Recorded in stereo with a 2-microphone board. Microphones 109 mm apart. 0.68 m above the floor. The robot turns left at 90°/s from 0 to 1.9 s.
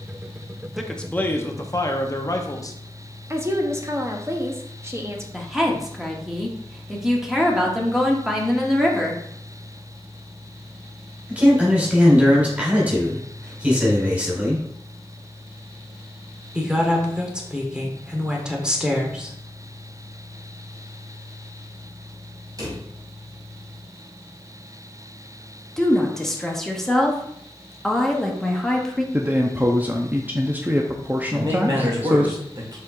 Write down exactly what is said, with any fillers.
Thickets blaze with the fire of their rifles. As you and Miss Carlyle please. She answered. The heads, cried he. If you care about them, go and find them in the river. I can't understand Durham's attitude, he said evasively. He got up without speaking and went upstairs. Do not distress yourself. I, like my high priest... Did they impose on each industry a proportional tax? So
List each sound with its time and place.
0.8 s a man speaking: 175° right, 0.8 m; by 2.8 s 85° left, 0.8 m
3.3 s a woman speaking: 25° right (ahead or behind), 0.9 m
5.3 s a woman speaking: 5° right (ahead or behind), 1.1 m
11.3 s a man speaking: 10° right (ahead or behind), 2.5 m
16.6 s a woman speaking: 10° right (ahead or behind), 1.5 m
22.6 s a drawer: 35° right (ahead or behind), 3 m
25.8 s a woman speaking: 5° left (ahead or behind), 1.1 m
29.1 s a man speaking: 15° right (ahead or behind), 0.7 m
31.3 s a man speaking: 40° right (ahead or behind), 2.5 m